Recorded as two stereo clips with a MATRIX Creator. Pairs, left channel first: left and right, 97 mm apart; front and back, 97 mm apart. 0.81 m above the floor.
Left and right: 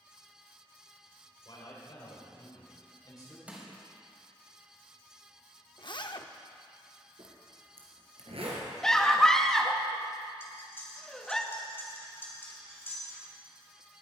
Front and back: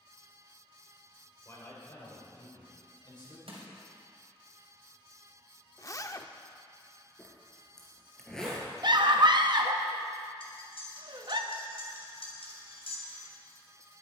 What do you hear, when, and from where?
1.4 s a man speaking: 60° left, 4 m; by 3.4 s 40° left, 5.5 m
3.5 s crushing: 165° right, 3 m
5.8 s a zipper: 55° left, 0.6 m
7.2 s a zipper: 85° right, 3 m
8.8 s a scream: 170° left, 1.1 m
10.4 s cutlery clinking: 20° left, 3.5 m